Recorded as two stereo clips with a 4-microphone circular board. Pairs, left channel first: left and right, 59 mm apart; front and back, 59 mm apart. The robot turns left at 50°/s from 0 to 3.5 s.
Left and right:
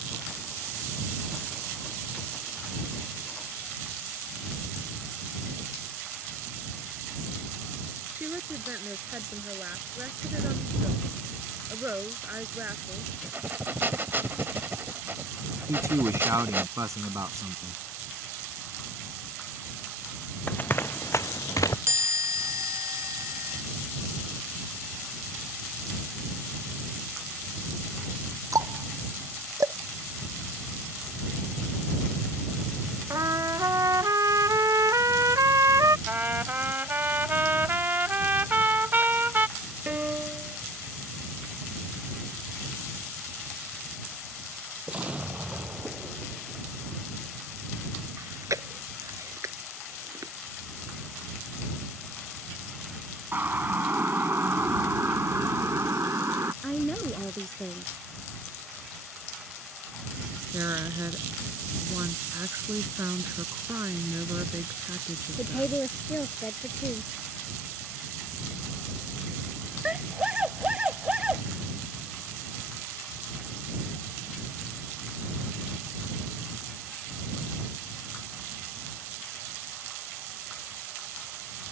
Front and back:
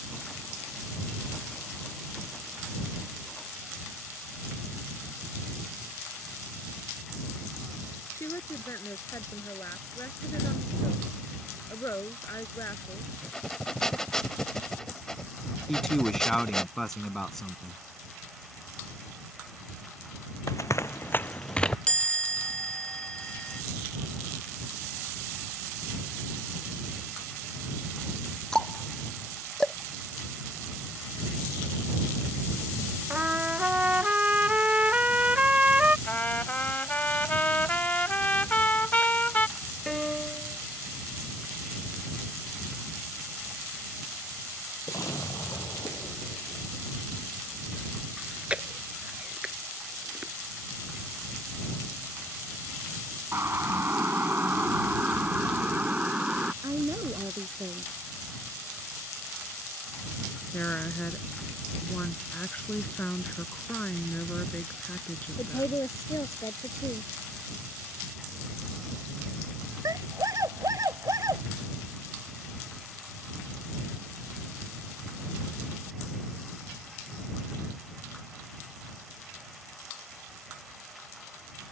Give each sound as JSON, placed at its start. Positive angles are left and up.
{"t": 8.2, "sound": "a woman speaking", "azimuth_deg": -40}
{"t": 13.2, "sound": "breathing", "azimuth_deg": -75}
{"t": 15.7, "sound": "a man speaking", "azimuth_deg": -85}
{"t": 20.5, "sound": "running footsteps", "azimuth_deg": 30}
{"t": 21.9, "sound": "a chime", "azimuth_deg": -70}
{"t": 28.5, "sound": "ticking", "azimuth_deg": -80}
{"t": 33.1, "sound": "a trumpet", "azimuth_deg": -110}
{"t": 36.1, "sound": "a trumpet", "azimuth_deg": -55}
{"t": 39.9, "sound": "a piano", "azimuth_deg": -75}
{"t": 44.9, "sound": "an explosion", "azimuth_deg": -25}
{"t": 48.2, "sound": "chewing", "azimuth_deg": -110}
{"t": 53.3, "sound": "a siren", "azimuth_deg": -140}
{"t": 56.6, "sound": "a woman speaking", "azimuth_deg": 170}
{"t": 60.5, "sound": "a woman speaking", "azimuth_deg": -65}
{"t": 65.4, "sound": "a woman speaking", "azimuth_deg": 25}
{"t": 69.8, "sound": "a scream", "azimuth_deg": -160}